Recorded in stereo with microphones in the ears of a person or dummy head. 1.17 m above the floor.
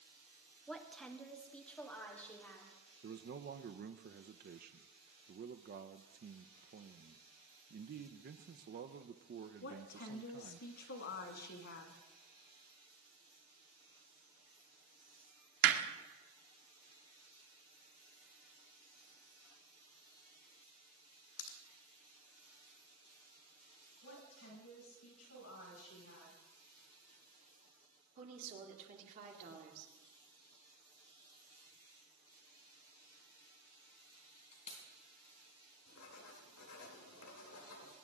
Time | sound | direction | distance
0.7 | a woman speaking | 5° left (ahead or behind) | 1.1 m
3.0 | a man speaking | 55° right (ahead or behind) | 0.5 m
9.6 | a woman speaking | 60° left (ahead or behind) | 1.7 m
15.6 | hammering | 55° right (ahead or behind) | 1.7 m
21.4 | a pop | 80° left | 2.5 m
24.0 | a woman speaking | 85° left | 5.5 m
28.2 | a woman speaking | 40° right (ahead or behind) | 2 m
34.5 | a pop | 45° left (ahead or behind) | 3.5 m
35.9 | writing | 70° left (ahead or behind) | 1.8 m